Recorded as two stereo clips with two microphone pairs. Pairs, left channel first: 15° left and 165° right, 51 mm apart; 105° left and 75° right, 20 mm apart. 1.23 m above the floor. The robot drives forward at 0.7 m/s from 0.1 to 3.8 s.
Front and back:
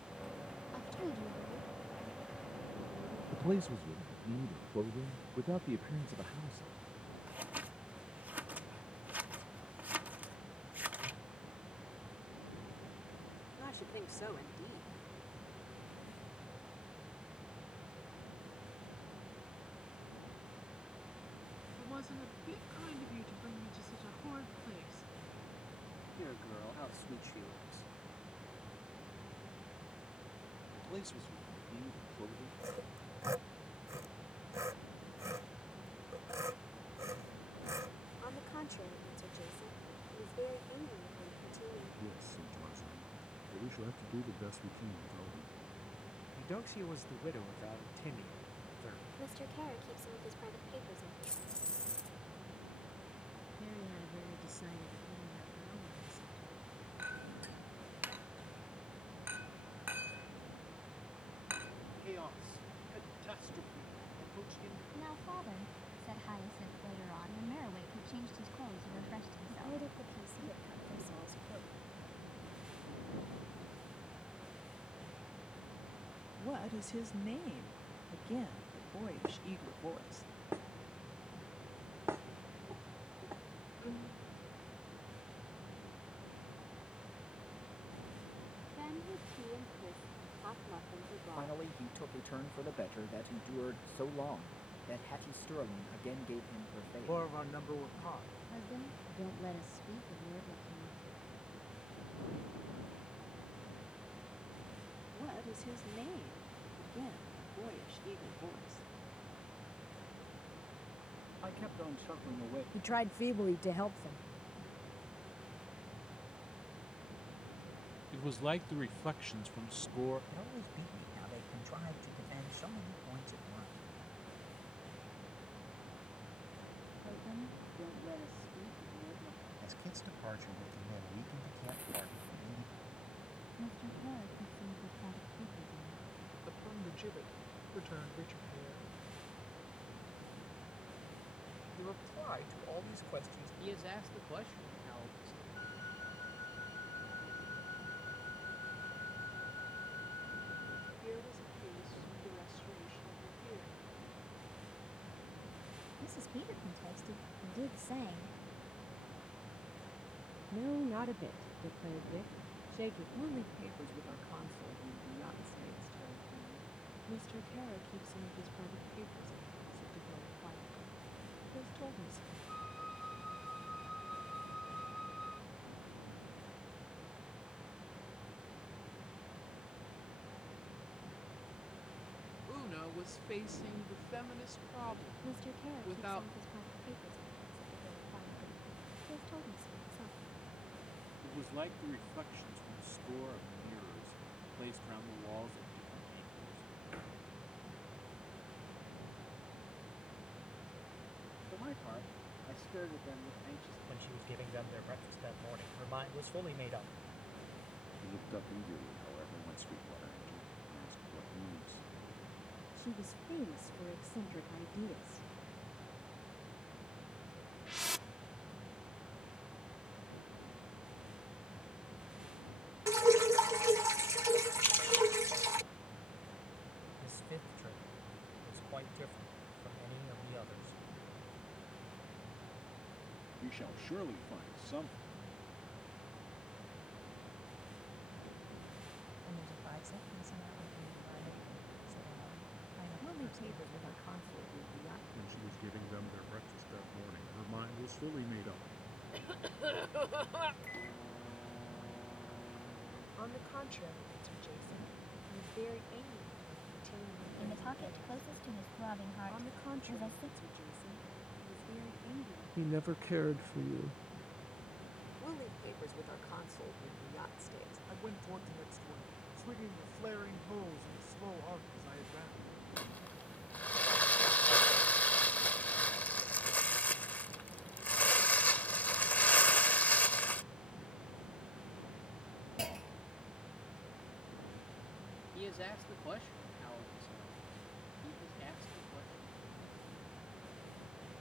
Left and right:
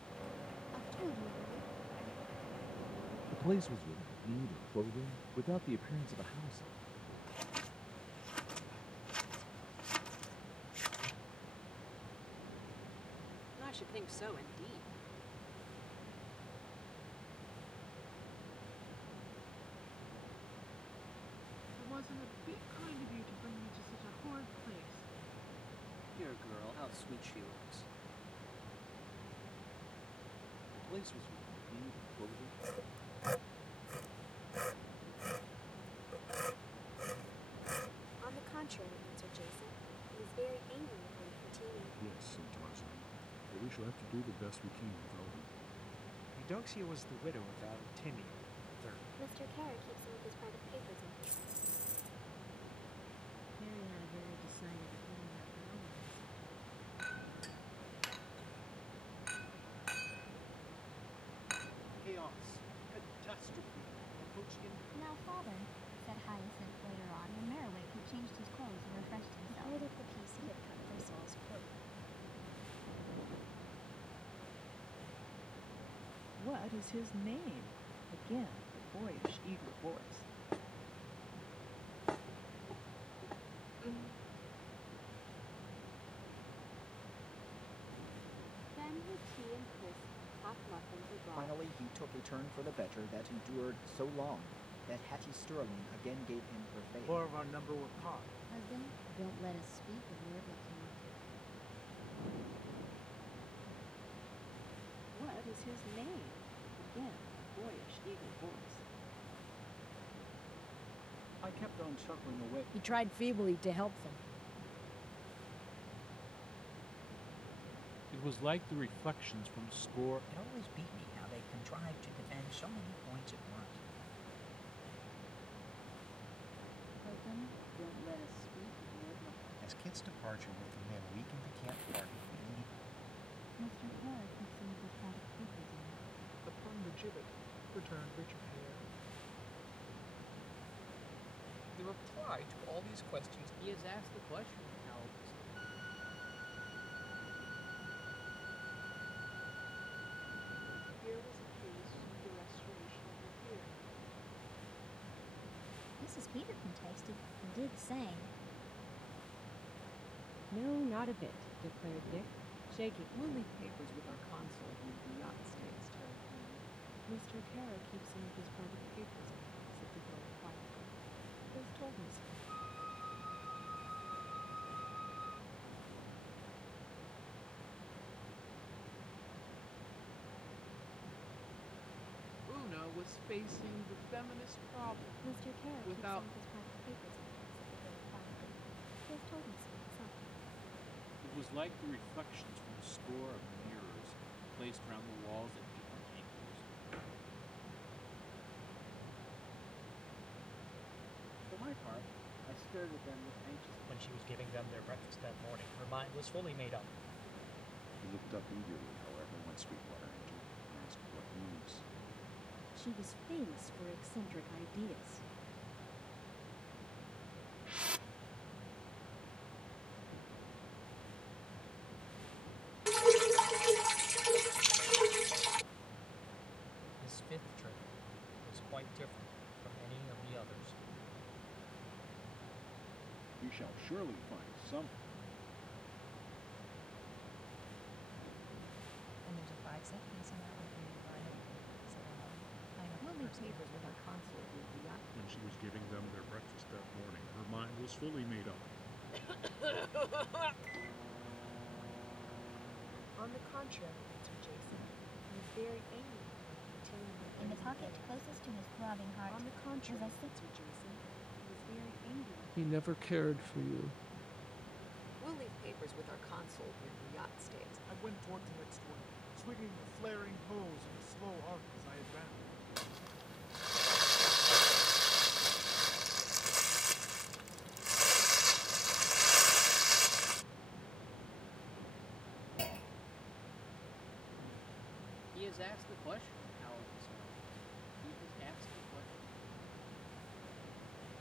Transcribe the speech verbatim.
I've told you, Billy. The place was without food or clothing, without the appearance of a house. I should think so, indeed. It wasn't a bit kind of you to bring me to such a horrid place. Dear girl, how sweet she looks. The place was without food and clothing. On the contrary, answered Jason. He was very angry with him for teaming. Yes, said Tarzan. But we shall have to do the best we can without him. Eudoxia was the widow of Valentinian the third. Mister Kara keeps some of his private papers with him. Harry had a very decided opinion of Valentine. Chaos, catastrophe, approaching. Now, Father, said Hyacinth later on when Merriwick had changed his clothes and refreshed himself. Rid of the piece he had cut from Saul's coat. What is his name? Again, the boyish, eager voice. Then his tea and crisp, hot muffins were brought. Finally, he took a turn for the better that endured so long that Hattie Sterling again gave him her fate. Four of our number were caught. Husband, don't let us speak of your victim. What is his name? Again, boyish, eager voice. I kept on chuckling away. He tried feebly to help them. It was like the reflections from Score. It always beat me how they contrived to defend so many points at once. Husband, don't let us speak of your victim. As Kit's departure with the men weakened the camp party, Mister Kara could see the private papers in it. Upon the gibbet, returned Richard Hare. The reply to all these questions. He has asked the question, Hal. Here was a case of the restoration of the theory. Missus Peter contested and did the same. No, not a bit, declared Dick. Shaky, we'll make papers with our consul in the United States territory. Mister Kara keeps some of his private papers in, said the girl quietly. They've told me so. Una was facing the feminist problem. Mister Kara without keeps some of his private papers in, said the girl quietly. They've told me so. It was like the reflections from a score of mirrors placed round the walls at different angles. For my part, I stared at them with anxious. When she was giving them their breakfast that morning, her mind was fully made up. He looked up eagerly, however, when Sweetwater entered and asked what news. She was famous for eccentric ideas. Shall surely find something. And there's a five seconds and that would be right. So I know we'll make papers with our consul in the yacht. When she was giving them their breakfast that morning, her mind was fully made up. On the contrary, answered Jason, he was very angry with her for tearing her. In the pocket closest to his throbbing heart. On the contrary, answered Jason, he was very angry. He never cared for you. We'll leave papers with our consul in the yacht states. I went toward the next one, swinging the flaring hose in a slow arc as I advanced. He has asked the question, Howard. He has asked the question.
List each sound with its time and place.
0.7 s a woman speaking: 80° left; by 3.2 s 155° left
3.3 s a man speaking: 125° left; by 6.7 s 145° left
7.3 s scissors: 140° left
13.6 s a woman speaking: 40° left
21.8 s a woman speaking: 85° right
26.2 s a man speaking: 20° left
30.8 s a man speaking: 95° left
32.6 s sawing: 175° right
38.2 s a woman speaking: 25° left
42.0 s a man speaking: 175° left
46.4 s a man speaking: 40° left
49.2 s a woman speaking: 70° right
51.2 s keys jangling: 55° right
53.6 s a woman speaking: 85° right
57.0 s a clink: 160° right
62.0 s a man speaking: 130° left
64.9 s a woman speaking: 95° right
69.5 s a woman speaking: 120° right
76.4 s a woman speaking: 80° right
79.2 s dishes clattering: 165° left
83.8 s a violin: 45° left
88.8 s a woman speaking: 110° right
91.4 s a man speaking: 40° right
97.1 s a man speaking: 10° right
98.5 s a woman speaking: 40° left
105.1 s a woman speaking: 90° right
111.4 s a man speaking: 110° right
112.7 s a woman speaking: 40° left
118.1 s a man speaking: 90° left
120.3 s a man speaking: 155° right
127.0 s a woman speaking: 160° left
129.6 s a man speaking: 170° right
131.6 s footsteps: 110° right
133.6 s a woman speaking: 50° right
136.5 s a woman speaking: 90° right
141.7 s a man speaking: 35° left
143.6 s a man speaking: 120° left
145.6 s a flute: 15° left
151.0 s a woman speaking: 85° left
156.0 s a woman speaking: 135° right
160.5 s a woman speaking: 140° right
163.2 s a woman speaking: 150° left
167.1 s a woman speaking: 60° right
172.5 s a flute: 70° left
182.5 s a woman speaking: 70° right
185.2 s a woman speaking: 120° left
191.2 s a man speaking: 135° right
196.9 s a thud: 115° right
201.5 s a man speaking: 60° right
203.9 s a man speaking: 150° left
208.0 s a man speaking: 30° right
212.8 s a woman speaking: straight ahead
217.7 s a whoosh: 85° right
222.9 s dripping: 155° right
224.6 s a camera shutter: 60° left
227.0 s a man speaking: 155° left
233.4 s a man speaking: 70° right
239.3 s a woman speaking: 165° right
243.0 s a woman speaking: 35° right
245.1 s a man speaking: 175° left
249.1 s a cough: 130° left
250.6 s a microwave: 40° right
253.2 s a woman speaking: 55° right
257.4 s a woman speaking: 50° right
259.3 s a woman speaking: 150° left
262.6 s a woman speaking: 150° right
265.2 s a woman speaking: straight ahead
267.9 s a man speaking: 140° right
272.8 s crumpling: 5° right
282.6 s a clunk: 115° left
285.4 s a man speaking: 80° left